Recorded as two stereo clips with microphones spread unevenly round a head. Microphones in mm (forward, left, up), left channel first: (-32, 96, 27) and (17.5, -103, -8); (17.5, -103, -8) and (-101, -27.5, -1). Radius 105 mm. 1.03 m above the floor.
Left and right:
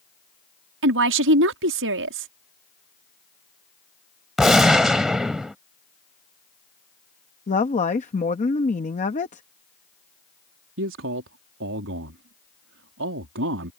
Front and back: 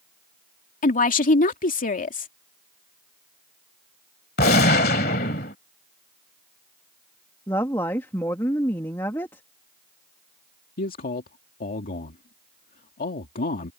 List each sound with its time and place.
0.8 s a woman speaking: 50° right
4.4 s a gunshot: 15° left
7.5 s a woman speaking: 45° left
10.8 s a man speaking: 45° right